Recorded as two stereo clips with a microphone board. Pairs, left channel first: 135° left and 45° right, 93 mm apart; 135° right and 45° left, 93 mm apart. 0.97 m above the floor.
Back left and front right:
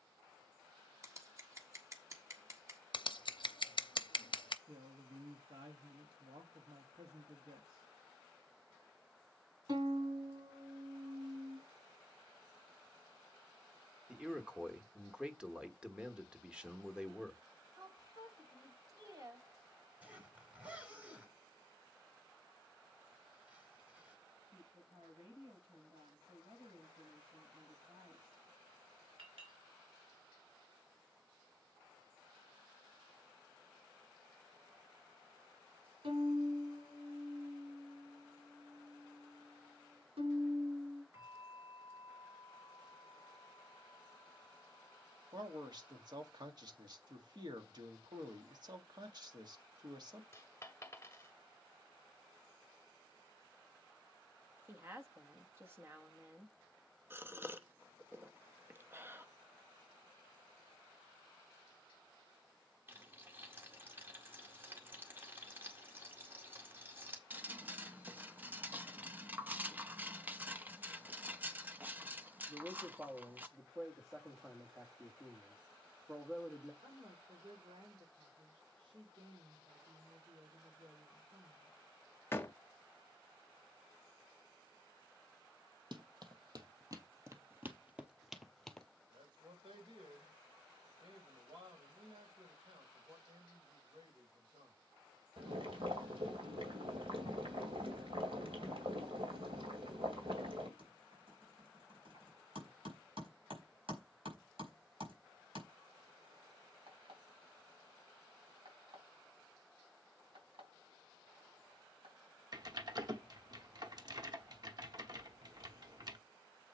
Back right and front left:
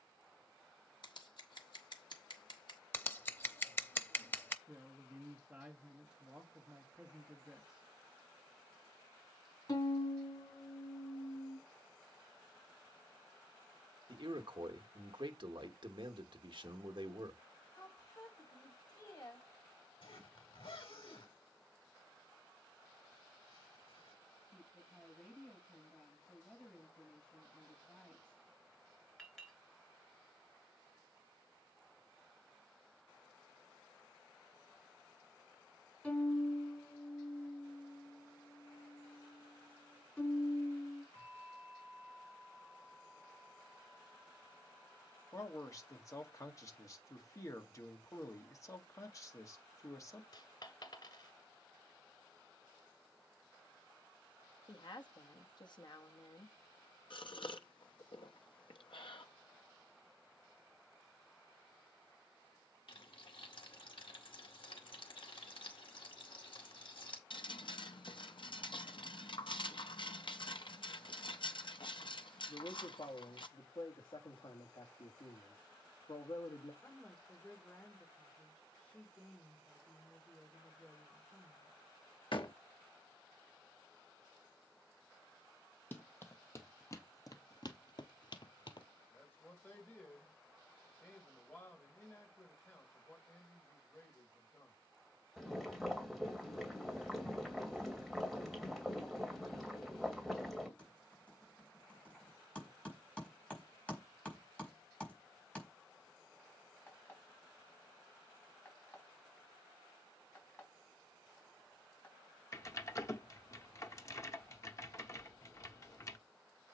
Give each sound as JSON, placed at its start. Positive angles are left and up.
{"t": 1.0, "sound": "scissors", "azimuth_deg": -100, "distance_m": 1.5}
{"t": 2.9, "sound": "scissors", "azimuth_deg": 160, "distance_m": 0.7}
{"t": 4.7, "sound": "a woman speaking", "azimuth_deg": -30, "distance_m": 1.6}
{"t": 9.7, "sound": "a violin", "azimuth_deg": -90, "distance_m": 3.5}
{"t": 14.1, "sound": "a man speaking", "azimuth_deg": 35, "distance_m": 1.1}
{"t": 17.7, "sound": "a woman speaking", "azimuth_deg": -90, "distance_m": 5.0}
{"t": 20.0, "sound": "a zipper", "azimuth_deg": -120, "distance_m": 3.5}
{"t": 24.4, "sound": "a woman speaking", "azimuth_deg": -50, "distance_m": 6.5}
{"t": 29.2, "sound": "a clink", "azimuth_deg": -50, "distance_m": 3.5}
{"t": 36.0, "sound": "a violin", "azimuth_deg": -55, "distance_m": 4.5}
{"t": 41.1, "sound": "a bell", "azimuth_deg": -105, "distance_m": 2.5}
{"t": 45.3, "sound": "a man speaking", "azimuth_deg": -80, "distance_m": 1.8}
{"t": 50.3, "sound": "a dropped coin", "azimuth_deg": -165, "distance_m": 1.8}
{"t": 54.7, "sound": "a woman speaking", "azimuth_deg": -105, "distance_m": 1.4}
{"t": 57.1, "sound": "a gasp", "azimuth_deg": -110, "distance_m": 0.7}
{"t": 62.9, "sound": "frying", "azimuth_deg": -110, "distance_m": 2.0}
{"t": 67.3, "sound": "dripping", "azimuth_deg": -115, "distance_m": 0.8}
{"t": 72.5, "sound": "a man speaking", "azimuth_deg": -115, "distance_m": 1.6}
{"t": 76.8, "sound": "a woman speaking", "azimuth_deg": -60, "distance_m": 2.5}
{"t": 82.3, "sound": "a door slam", "azimuth_deg": -160, "distance_m": 1.0}
{"t": 85.9, "sound": "running footsteps", "azimuth_deg": -70, "distance_m": 2.0}
{"t": 89.1, "sound": "a man speaking", "azimuth_deg": -65, "distance_m": 4.0}
{"t": 95.4, "sound": "boiling", "azimuth_deg": -45, "distance_m": 2.5}
{"t": 100.8, "sound": "typing on a keyboard", "azimuth_deg": -55, "distance_m": 4.5}
{"t": 106.9, "sound": "an alarm clock", "azimuth_deg": -65, "distance_m": 4.0}
{"t": 112.5, "sound": "typing on a keyboard", "azimuth_deg": -80, "distance_m": 0.9}